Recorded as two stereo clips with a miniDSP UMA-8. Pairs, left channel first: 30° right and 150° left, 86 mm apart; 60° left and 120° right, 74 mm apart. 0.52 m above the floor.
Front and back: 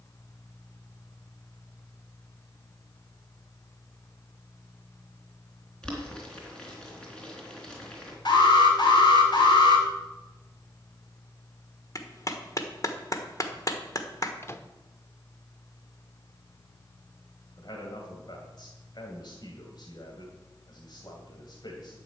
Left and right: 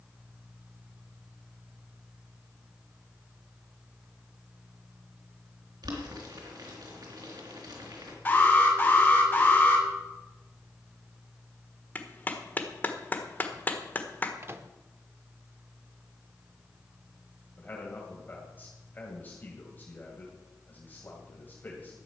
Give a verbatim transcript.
I've had enough of bats and mosquitoes, he added, as he slapped at his face.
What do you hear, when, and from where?
5.8 s boiling: 110° right, 3.5 m
8.2 s an alarm: 5° right, 5.5 m
11.9 s a clap: straight ahead, 1.3 m
14.4 s a microwave: 80° right, 0.8 m
17.6 s a man speaking: 5° right, 2.5 m